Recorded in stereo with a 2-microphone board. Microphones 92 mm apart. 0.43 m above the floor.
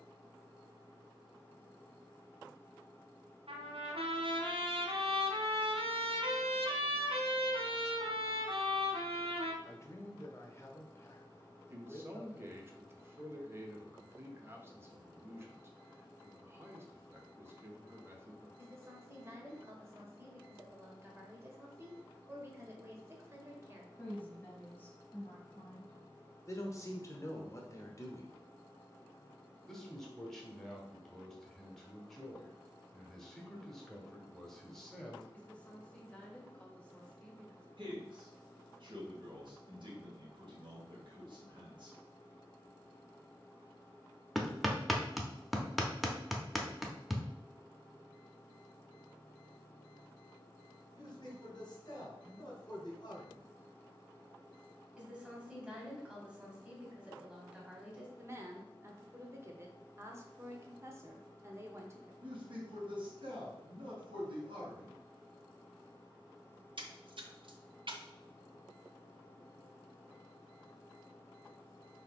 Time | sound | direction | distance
3.5 | a trumpet | 85° right | 0.9 m
9.6 | a man speaking | 30° left (ahead or behind) | 0.9 m
11.7 | a man speaking | 25° right (ahead or behind) | 0.8 m
18.6 | a woman speaking | 25° right (ahead or behind) | 1.4 m
23.9 | a woman speaking | 20° left (ahead or behind) | 1.9 m
26.5 | a man speaking | 30° left (ahead or behind) | 1.0 m
29.7 | a man speaking | 5° left (ahead or behind) | 1.1 m
35.3 | a woman speaking | 15° left (ahead or behind) | 1.1 m
37.8 | a man speaking | 55° right (ahead or behind) | 1.8 m
44.4 | hammering | centre (ahead or behind) | 0.6 m
51.0 | a man speaking | 45° left (ahead or behind) | 1.9 m
55.0 | a woman speaking | 10° right (ahead or behind) | 1.6 m
58.2 | a woman speaking | 30° right (ahead or behind) | 0.9 m
62.2 | a man speaking | 65° right (ahead or behind) | 2.5 m
66.5 | a splash | 60° right (ahead or behind) | 0.6 m